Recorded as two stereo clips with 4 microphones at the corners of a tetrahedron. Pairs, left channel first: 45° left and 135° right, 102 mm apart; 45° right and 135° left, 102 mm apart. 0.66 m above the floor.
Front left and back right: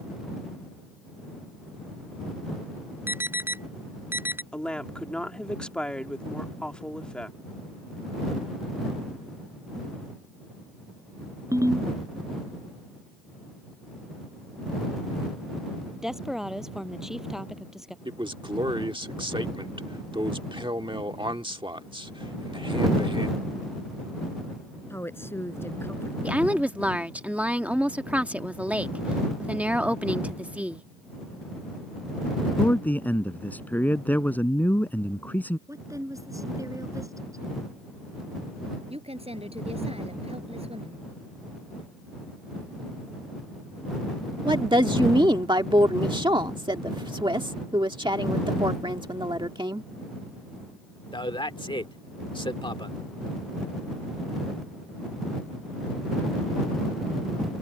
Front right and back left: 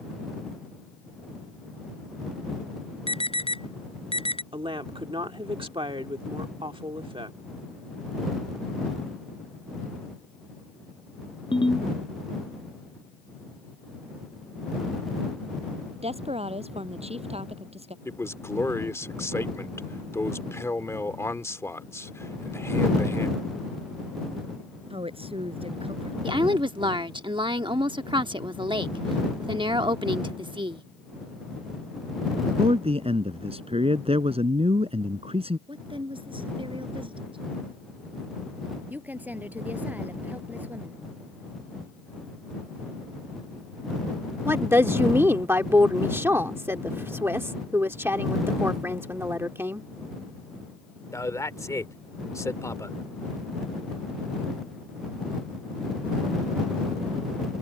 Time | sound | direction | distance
3.1 | an alarm | 65° right | ?
4.5 | a woman speaking | 125° left | ?
11.5 | a ringtone | 80° right | ?
15.9 | a woman speaking | 140° left | ?
18.1 | a man speaking | 105° right | ?
24.9 | a woman speaking | 110° left | ?
26.2 | a woman speaking | 150° left | ?
32.6 | a man speaking | 120° left | ?
35.7 | a woman speaking | 165° left | ?
38.9 | a woman speaking | 150° right | ?
44.5 | a woman speaking | 165° right | ?
51.1 | a man speaking | 10° left | ?